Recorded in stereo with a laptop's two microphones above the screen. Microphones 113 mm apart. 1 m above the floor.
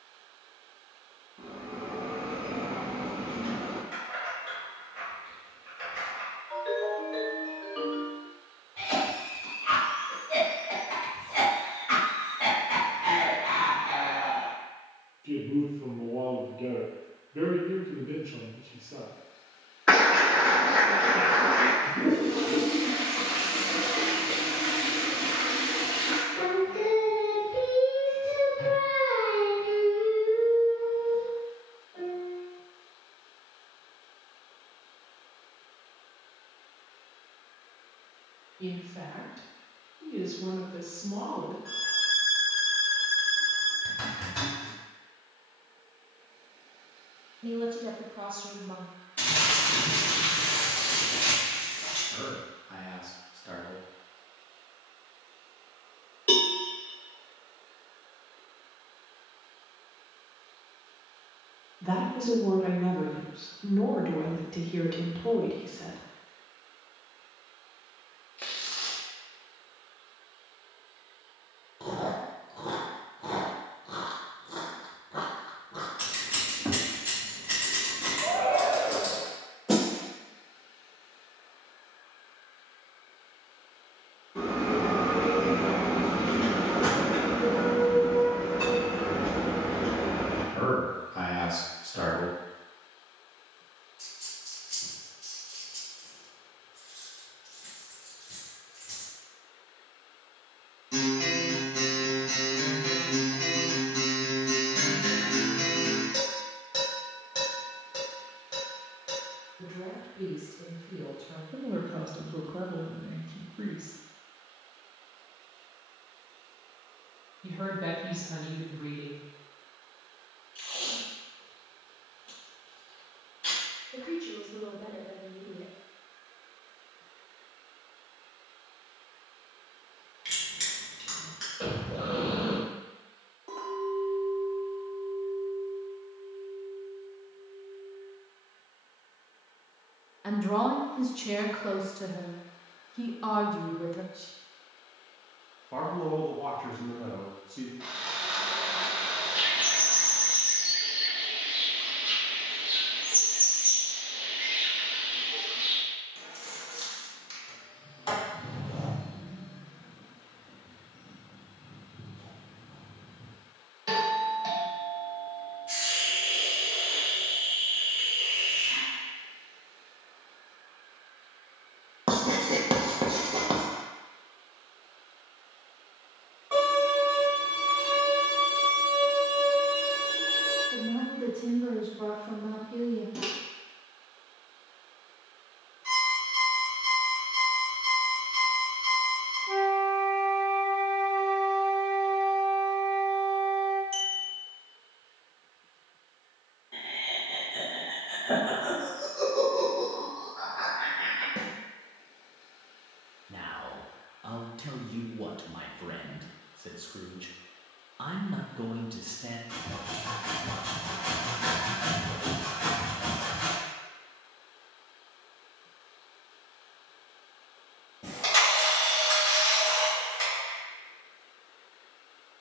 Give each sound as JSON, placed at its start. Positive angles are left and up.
{"t": 1.4, "sound": "a bell", "side_deg": -50, "distance_m": 0.6}
{"t": 3.9, "sound": "keys jangling", "side_deg": -10, "distance_m": 1.5}
{"t": 6.5, "sound": "a ringtone", "side_deg": -5, "distance_m": 1.0}
{"t": 8.8, "sound": "a cough", "side_deg": 20, "distance_m": 1.9}
{"t": 15.2, "sound": "a man speaking", "side_deg": -30, "distance_m": 1.2}
{"t": 19.9, "sound": "a clap", "side_deg": 10, "distance_m": 1.6}
{"t": 21.8, "sound": "a toilet flushing", "side_deg": 15, "distance_m": 2.0}
{"t": 26.4, "sound": "singing", "side_deg": 30, "distance_m": 0.8}
{"t": 31.9, "sound": "a piano", "side_deg": -5, "distance_m": 1.8}
{"t": 38.6, "sound": "a woman speaking", "side_deg": -30, "distance_m": 1.4}
{"t": 41.6, "sound": "a violin", "side_deg": 0, "distance_m": 1.5}
{"t": 43.9, "sound": "a zipper", "side_deg": 5, "distance_m": 1.3}
{"t": 47.4, "sound": "a woman speaking", "side_deg": -55, "distance_m": 0.6}
{"t": 49.2, "sound": "crumpling", "side_deg": 15, "distance_m": 1.3}
{"t": 52.1, "sound": "a man speaking", "side_deg": 0, "distance_m": 0.8}
{"t": 56.3, "sound": "a cowbell", "side_deg": 20, "distance_m": 1.2}
{"t": 61.8, "sound": "a woman speaking", "side_deg": 5, "distance_m": 1.0}
{"t": 68.4, "sound": "tearing paper", "side_deg": 15, "distance_m": 0.6}
{"t": 71.8, "sound": "chewing", "side_deg": 40, "distance_m": 0.8}
{"t": 76.0, "sound": "scissors", "side_deg": -20, "distance_m": 1.0}
{"t": 78.2, "sound": "a shout", "side_deg": 35, "distance_m": 1.6}
{"t": 79.7, "sound": "a snare drum", "side_deg": 0, "distance_m": 0.7}
{"t": 84.3, "sound": "a bell", "side_deg": 10, "distance_m": 1.5}
{"t": 90.5, "sound": "a man speaking", "side_deg": 45, "distance_m": 1.2}
{"t": 94.0, "sound": "a dropped coin", "side_deg": 0, "distance_m": 1.7}
{"t": 100.9, "sound": "a guitar", "side_deg": -25, "distance_m": 1.5}
{"t": 106.1, "sound": "dishes clattering", "side_deg": 40, "distance_m": 1.2}
{"t": 109.6, "sound": "a woman speaking", "side_deg": -45, "distance_m": 1.4}
{"t": 111.5, "sound": "a woman speaking", "side_deg": -40, "distance_m": 0.6}
{"t": 117.4, "sound": "a woman speaking", "side_deg": -45, "distance_m": 1.1}
{"t": 120.5, "sound": "tape being pulled", "side_deg": 15, "distance_m": 1.2}
{"t": 123.9, "sound": "a woman speaking", "side_deg": -5, "distance_m": 1.5}
{"t": 130.2, "sound": "crushing", "side_deg": 0, "distance_m": 1.0}
{"t": 131.6, "sound": "breathing", "side_deg": -10, "distance_m": 1.3}
{"t": 133.5, "sound": "a clink", "side_deg": -70, "distance_m": 0.7}
{"t": 140.2, "sound": "a woman speaking", "side_deg": 5, "distance_m": 0.6}
{"t": 144.1, "sound": "whispering", "side_deg": -70, "distance_m": 1.0}
{"t": 145.7, "sound": "a man speaking", "side_deg": 0, "distance_m": 0.8}
{"t": 147.8, "sound": "sawing", "side_deg": -10, "distance_m": 0.5}
{"t": 149.3, "sound": "a bird", "side_deg": -15, "distance_m": 0.6}
{"t": 156.2, "sound": "keys jangling", "side_deg": -60, "distance_m": 0.8}
{"t": 157.5, "sound": "a sliding door", "side_deg": 50, "distance_m": 0.8}
{"t": 163.9, "sound": "a doorbell", "side_deg": -35, "distance_m": 0.7}
{"t": 165.7, "sound": "a hiss", "side_deg": -15, "distance_m": 1.0}
{"t": 172.1, "sound": "writing", "side_deg": -55, "distance_m": 0.6}
{"t": 176.5, "sound": "a violin", "side_deg": -15, "distance_m": 1.8}
{"t": 180.7, "sound": "a woman speaking", "side_deg": -20, "distance_m": 1.0}
{"t": 183.2, "sound": "a microwave", "side_deg": -5, "distance_m": 0.6}
{"t": 185.8, "sound": "an alarm clock", "side_deg": -15, "distance_m": 1.9}
{"t": 189.5, "sound": "a flute", "side_deg": -5, "distance_m": 0.6}
{"t": 193.9, "sound": "a clink", "side_deg": -65, "distance_m": 0.5}
{"t": 196.7, "sound": "laughter", "side_deg": 35, "distance_m": 0.9}
{"t": 201.4, "sound": "a snare drum", "side_deg": -40, "distance_m": 0.5}
{"t": 203.3, "sound": "a man speaking", "side_deg": -55, "distance_m": 0.5}
{"t": 209.5, "sound": "sawing", "side_deg": 10, "distance_m": 0.9}
{"t": 218.0, "sound": "a camera shutter", "side_deg": 30, "distance_m": 1.6}